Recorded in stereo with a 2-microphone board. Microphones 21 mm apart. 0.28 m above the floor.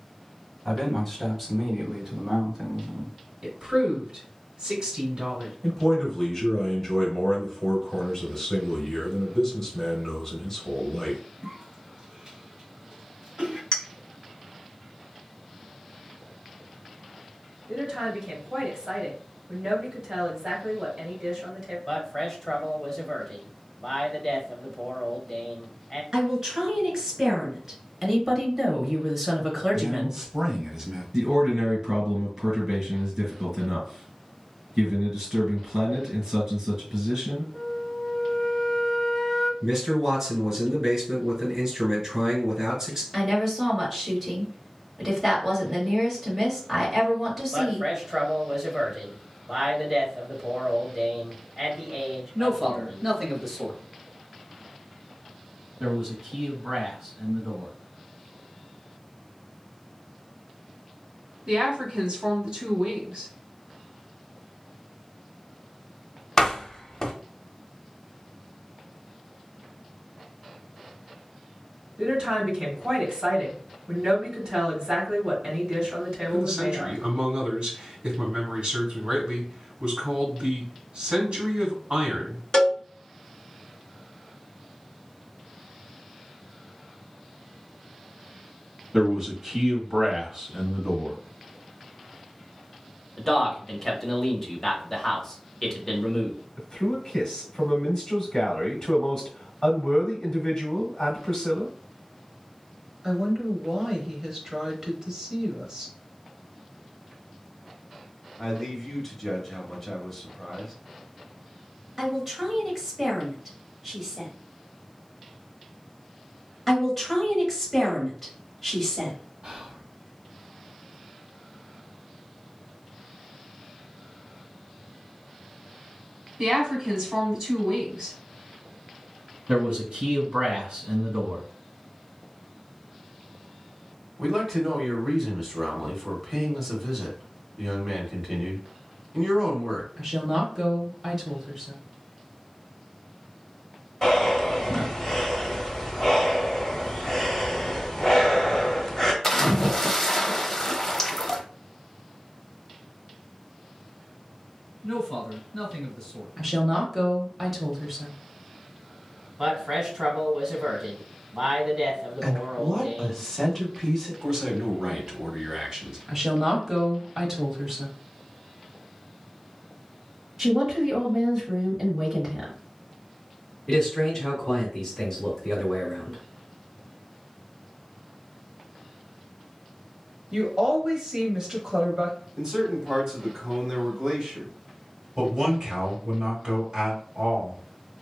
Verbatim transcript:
I bet my steps immediately to the mountains. And it proved sixteen dollars. In point of leisure, I enjoy more in the four corners of a single year than a businessman knows in his whole life. Dinner time became quite exciting, when nobody could tell exactly what any dish on the table. But fresh trouble was averted by the death of the poor old dame. And I will try an experiment. Anybody know you were the son of a clergyman? Yeah, spraying at his mouth. The ordinary problem of perturbation is difficult enough. Given a disturbing planet in such and such a position. Mister Watson was in the basement with an instrument trying without success. I never saw much shooting, but if that wasn't the nearest to miss I ever want to see. But fresh trouble was averted by the death of the poor old dame at the age no, of Father, forty. Nothing of the sort. There was a key of brass in the door. The Africans formed the two wings. Dinner time became quite exciting, when nobody could tell exactly what any dish on the table was made of. The century, among others, if my memory serves me rightly, was called the Century of Iron. There was a key of brass in the door. The dog had been kept in a lean-to back of the house. It had been removed. Through a kiss from a minstrel's gallery to a most unworthy individual, Aunt Priscilla? I wonder why he has tried to deceive us. I leave you to judge how much I was surprised. I will try an experiment, she said. I will try an experiment, she said. The Africans formed the two wings. There was a key of brass in the door. We'd like to know your reason, Mister Romilly, for paying us a visit, the young man continued. In your own word. I shall not go, I told her so. No, Father, nothing of the sort. I shall not go, I told her so. But fresh trouble was averted by the death of the and poor old dame. What a centerpiece. Of course I have no right to order your actions. I shall not go, I told her so. She went to the old man's room and wakened him. It is strange how quiet these things look the other way around. You always see Mister Clutterbuck. In certain parts of the cone there were glaciers. But one cow would not go at all.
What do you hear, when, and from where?
0.7 s a man speaking: 20° left (ahead or behind), 1.4 m; by 3.1 s 55° right (ahead or behind), 1.6 m
3.4 s a woman speaking: 45° right (ahead or behind), 1.9 m
5.6 s a man speaking: 20° left (ahead or behind), 1.2 m
11.4 s a cough: 40° right (ahead or behind), 1.8 m
13.7 s a clink: 45° left (ahead or behind), 1.0 m
17.7 s a woman speaking: 40° right (ahead or behind), 1.9 m
21.9 s a man speaking: 15° left (ahead or behind), 1.0 m
26.1 s a woman speaking: 25° right (ahead or behind), 1.9 m
28.0 s a woman speaking: 10° right (ahead or behind), 1.0 m
29.7 s a man speaking: 35° right (ahead or behind), 1.8 m
31.1 s a man speaking: 30° right (ahead or behind), 1.9 m
37.5 s a flute: 25° left (ahead or behind), 0.5 m
39.6 s a man speaking: 25° right (ahead or behind), 1.8 m
43.1 s a woman speaking: 10° right (ahead or behind), 1.5 m
47.5 s a man speaking: 15° right (ahead or behind), 1.7 m
52.4 s a man speaking: 5° right (ahead or behind), 0.9 m
55.8 s a man speaking: 25° right (ahead or behind), 1.5 m
61.5 s a woman speaking: 50° right (ahead or behind), 1.4 m
66.4 s a door slam: 30° left (ahead or behind), 0.7 m
72.0 s a woman speaking: 50° right (ahead or behind), 1.9 m
76.3 s a man speaking: 55° right (ahead or behind), 1.8 m
82.5 s a cowbell: 30° left (ahead or behind), 1.1 m
88.9 s a man speaking: 30° right (ahead or behind), 1.4 m
93.2 s a man speaking: 20° left (ahead or behind), 1.0 m
96.6 s a man speaking: 25° left (ahead or behind), 1.5 m
103.0 s a woman speaking: 30° right (ahead or behind), 1.1 m
108.4 s a man speaking: 10° left (ahead or behind), 1.1 m
112.0 s a woman speaking: 10° right (ahead or behind), 1.3 m
116.7 s a woman speaking: centre (ahead or behind), 1.3 m
119.4 s whispering: 45° right (ahead or behind), 1.4 m
126.4 s a woman speaking: 35° right (ahead or behind), 2.0 m
129.5 s a man speaking: 55° right (ahead or behind), 2.0 m
134.2 s a man speaking: 10° right (ahead or behind), 1.1 m
140.0 s a woman speaking: 10° right (ahead or behind), 1.0 m
144.0 s breathing: 25° left (ahead or behind), 1.1 m
149.2 s a splash: 20° left (ahead or behind), 0.7 m
154.8 s a man speaking: 30° left (ahead or behind), 1.6 m
156.4 s a woman speaking: 5° right (ahead or behind), 1.0 m
159.4 s a man speaking: 30° right (ahead or behind), 2 m
162.2 s a woman speaking: 10° left (ahead or behind), 1.5 m
164.2 s a man speaking: 30° right (ahead or behind), 1.3 m
166.1 s a woman speaking: 20° right (ahead or behind), 1.1 m
170.4 s a woman speaking: 15° right (ahead or behind), 1.1 m
173.7 s a man speaking: 25° left (ahead or behind), 1.2 m
180.3 s a woman speaking: 30° right (ahead or behind), 1.0 m
182.4 s a man speaking: 35° right (ahead or behind), 1.7 m
185.2 s a man speaking: 40° right (ahead or behind), 1.9 m